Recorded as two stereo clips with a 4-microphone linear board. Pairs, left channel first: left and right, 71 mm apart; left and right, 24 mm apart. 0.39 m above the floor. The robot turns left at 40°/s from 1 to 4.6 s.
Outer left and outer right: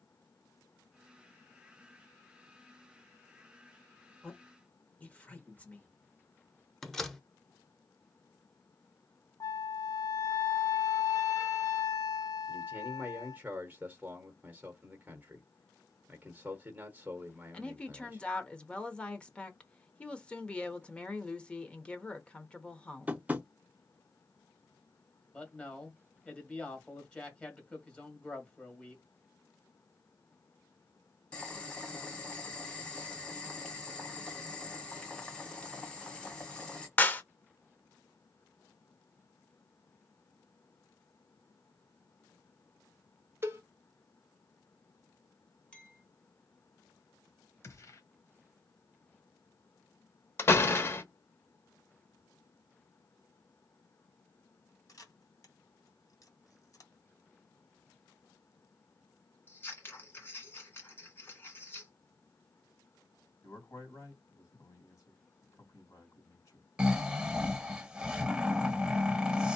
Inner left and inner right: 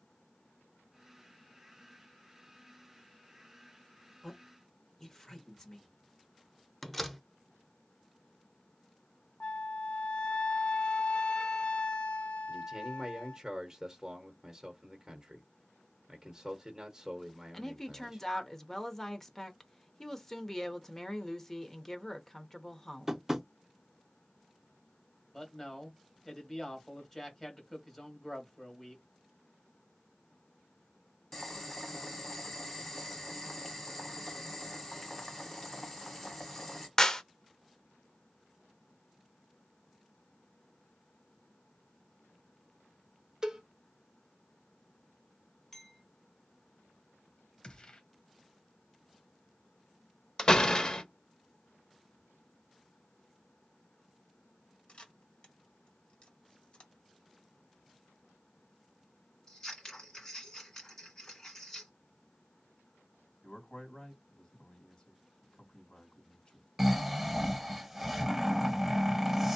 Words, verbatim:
But it frightens me. Detaining my young charge thus long with myself in the country, I consulted not solely my own And if he turns out as well as I expect, he will soon be able to marry Lucy and give her a comfortable home. But no, it'd be awful if Jack had to cook his own grub for a week. You were quite right, was the only answer, accompanied by a good nature.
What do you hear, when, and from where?
4.2 s a man speaking: 15° left (ahead or behind), 1.5 m; by 6.0 s 20° left (ahead or behind), 1.5 m
6.8 s a door slam: 5° left (ahead or behind), 0.8 m
9.4 s a flute: 55° left (ahead or behind), 0.6 m
12.5 s a man speaking: 20° right (ahead or behind), 1.0 m
17.5 s a woman speaking: 15° left (ahead or behind), 0.8 m
23.1 s tapping: 20° right (ahead or behind), 0.6 m
25.3 s a man speaking: 15° left (ahead or behind), 2 m
31.3 s boiling: 15° left (ahead or behind), 1.5 m
37.0 s a clap: 25° left (ahead or behind), 0.6 m
43.4 s a cowbell: 35° right (ahead or behind), 0.8 m
45.7 s a clink: 15° left (ahead or behind), 2.5 m
47.6 s a gunshot: 45° left (ahead or behind), 1.0 m
50.4 s a door slam: 35° left (ahead or behind), 0.8 m
54.9 s a camera shutter: 55° left (ahead or behind), 1.5 m
59.5 s scissors: 30° left (ahead or behind), 2.0 m
63.4 s a man speaking: 45° left (ahead or behind), 2.5 m
66.8 s snoring: 10° right (ahead or behind), 0.8 m